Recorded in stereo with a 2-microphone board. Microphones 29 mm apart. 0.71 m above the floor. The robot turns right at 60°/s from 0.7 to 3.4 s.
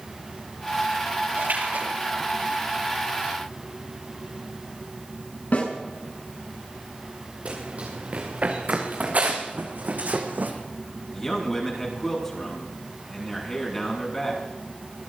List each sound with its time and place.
1.4 s a splash: 105° right, 7.5 m; by 1.9 s 75° right, 7.5 m
5.5 s a snare drum: 65° left (ahead or behind), 8.5 m
7.5 s running footsteps: 50° right (ahead or behind), 5.5 m; by 10.5 s 75° right (ahead or behind), 2.5 m
11.1 s a man speaking: 15° left (ahead or behind), 8 m